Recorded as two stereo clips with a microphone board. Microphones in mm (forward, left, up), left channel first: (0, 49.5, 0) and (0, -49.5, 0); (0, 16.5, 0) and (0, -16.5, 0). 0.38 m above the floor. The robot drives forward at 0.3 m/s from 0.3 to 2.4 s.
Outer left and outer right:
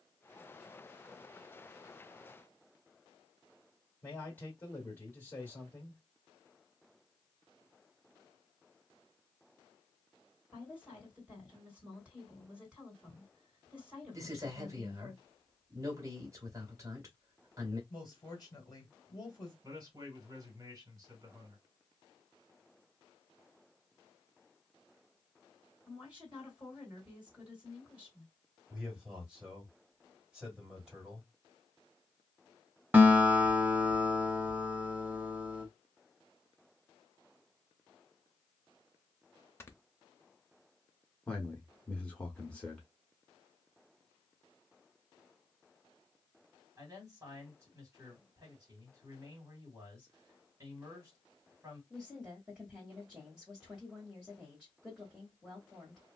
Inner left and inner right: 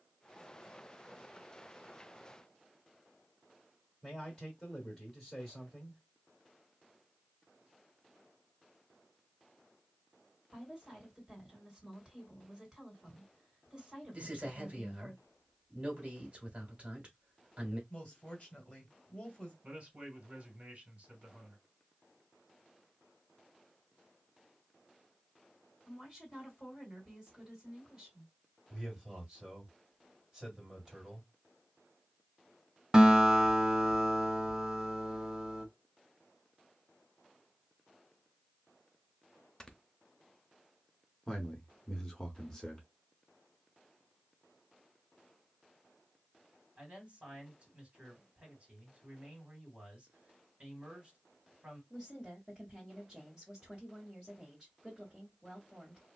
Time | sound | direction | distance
4.0 | a man speaking | 15° left (ahead or behind) | 1.8 m
10.5 | a woman speaking | 10° right (ahead or behind) | 2.5 m
14.1 | a man speaking | 35° right (ahead or behind) | 1.6 m
17.9 | a woman speaking | 35° left (ahead or behind) | 2.0 m
19.6 | a man speaking | 35° right (ahead or behind) | 1.8 m
25.9 | a woman speaking | 15° right (ahead or behind) | 2 m
28.7 | a man speaking | 10° right (ahead or behind) | 2.0 m
32.9 | a guitar | 15° right (ahead or behind) | 0.7 m
39.6 | snoring | 25° left (ahead or behind) | 0.5 m
41.3 | a man speaking | 10° left (ahead or behind) | 0.8 m
46.8 | a man speaking | 20° right (ahead or behind) | 1.9 m
51.9 | a woman speaking | 10° right (ahead or behind) | 1.4 m